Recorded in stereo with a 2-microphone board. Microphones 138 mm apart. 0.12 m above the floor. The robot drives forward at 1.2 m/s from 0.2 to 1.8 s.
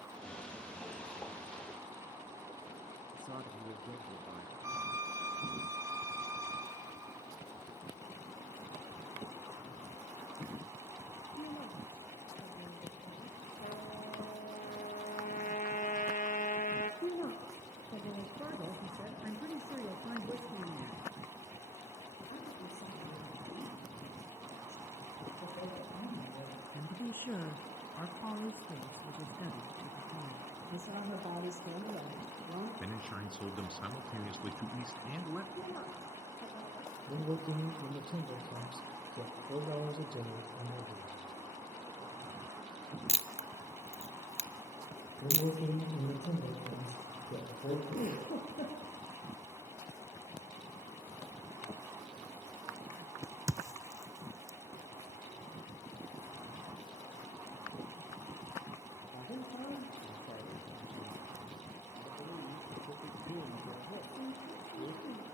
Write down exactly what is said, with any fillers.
thought you were thinking about it. I'm pretty sure you'll find whiskey in there. And to be sure, our Polly's face was a study to the time. I saw her body stand alone. Ben and Shine sold them simultaneously to East and West. We worked in when the timber tops get four dollars a day on their day. We're working in the timber tops get four dollars.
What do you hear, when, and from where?
3.1 s a man speaking: 30° right (ahead or behind), 1.6 m
4.6 s a violin: 20° right (ahead or behind), 1.7 m
11.4 s a woman speaking: 40° left (ahead or behind), 2.0 m
13.6 s a trumpet: 80° left, 2 m
17.0 s a woman speaking: 30° left (ahead or behind), 2.5 m
18.4 s a man speaking: 20° right (ahead or behind), 2 m
22.3 s a woman speaking: 50° left (ahead or behind), 6.5 m
26.7 s a woman speaking: 15° left (ahead or behind), 1.2 m
30.7 s a woman speaking: 45° right (ahead or behind), 5.5 m
32.8 s a man speaking: 5° right (ahead or behind), 1.3 m
35.5 s a woman speaking: 25° left (ahead or behind), 5.5 m
37.1 s a man speaking: 30° right (ahead or behind), 4 m
43.1 s a camera shutter: 45° right (ahead or behind), 1.3 m
45.2 s a man speaking: 55° left (ahead or behind), 6.5 m
47.9 s a giggle: 75° left (ahead or behind), 5.5 m
53.2 s a crack: 20° right (ahead or behind), 0.5 m
59.1 s a man speaking: 40° left (ahead or behind), 6 m
62.0 s a man speaking: 30° left (ahead or behind), 3.5 m
64.0 s a woman speaking: 50° left (ahead or behind), 4.5 m